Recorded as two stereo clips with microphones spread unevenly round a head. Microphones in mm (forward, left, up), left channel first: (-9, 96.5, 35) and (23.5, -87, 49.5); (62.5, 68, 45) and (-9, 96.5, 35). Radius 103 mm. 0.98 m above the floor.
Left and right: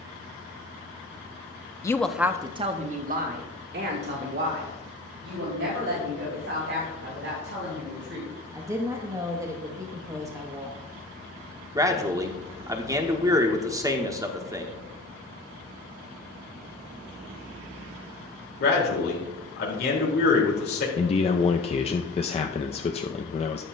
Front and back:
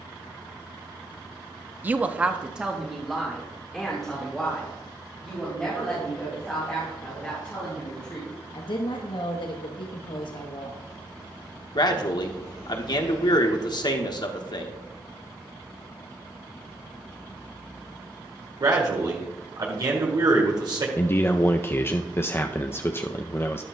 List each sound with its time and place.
1.8 s a woman speaking: 145° left, 0.6 m; by 8.3 s 105° right, 4.5 m
8.5 s a woman speaking: 5° right, 1.0 m
11.8 s a man speaking: 5° right, 1.1 m
18.6 s a man speaking: 135° left, 2 m
21.0 s a man speaking: 45° left, 0.5 m